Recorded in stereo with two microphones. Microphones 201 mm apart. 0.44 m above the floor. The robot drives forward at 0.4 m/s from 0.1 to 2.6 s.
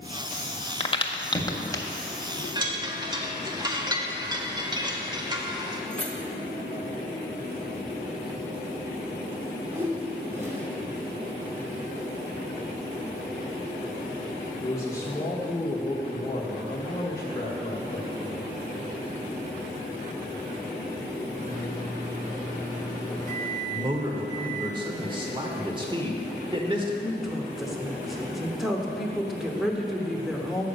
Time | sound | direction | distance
0.8 | a crack | 30° left (ahead or behind) | 0.6 m
2.5 | a chime | 25° right (ahead or behind) | 0.7 m
5.9 | keys jangling | 10° left (ahead or behind) | 1.0 m
9.7 | a whoosh | 15° right (ahead or behind) | 1.0 m
14.6 | a man speaking | 15° left (ahead or behind) | 1.2 m
21.4 | a microwave | 45° right (ahead or behind) | 3 m
23.7 | a man speaking | 25° right (ahead or behind) | 1.2 m
27.0 | a woman speaking | centre (ahead or behind) | 0.8 m